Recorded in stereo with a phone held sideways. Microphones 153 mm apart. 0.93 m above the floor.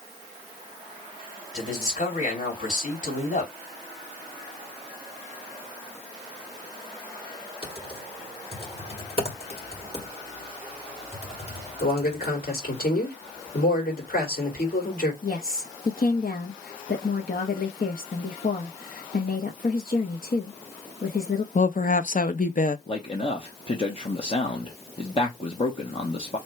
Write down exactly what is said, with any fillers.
To this discovery I now proceed to lead up. The longer the contest continued, the more did the press and the people of Germany. Yes, he came down, but more doggedly fierce than before, and made up for his journey too, with his little... Well, perhaps that would be bad. Like enough, to judge from the sound. His back was broken on the spot.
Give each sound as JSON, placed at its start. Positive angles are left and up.
{"t": 1.5, "sound": "a man speaking", "side_deg": 60, "distance_m": 2.5}
{"t": 7.6, "sound": "typing on a keyboard", "side_deg": 40, "distance_m": 1.9}
{"t": 11.8, "sound": "a man speaking", "side_deg": 60, "distance_m": 2.5}
{"t": 15.2, "sound": "a woman speaking", "side_deg": 65, "distance_m": 0.7}
{"t": 21.6, "sound": "a woman speaking", "side_deg": 55, "distance_m": 0.7}
{"t": 22.9, "sound": "a man speaking", "side_deg": 35, "distance_m": 0.9}